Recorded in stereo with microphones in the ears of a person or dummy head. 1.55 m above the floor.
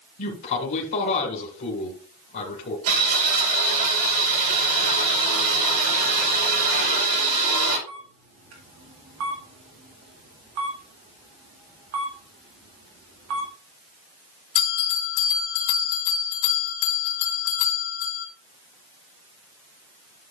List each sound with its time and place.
0.2 s a man speaking: 50° left (ahead or behind), 2 m
2.9 s sawing: 70° right (ahead or behind), 6 m
7.9 s a camera shutter: 55° right (ahead or behind), 2.5 m
14.6 s a bell: 65° left (ahead or behind), 3 m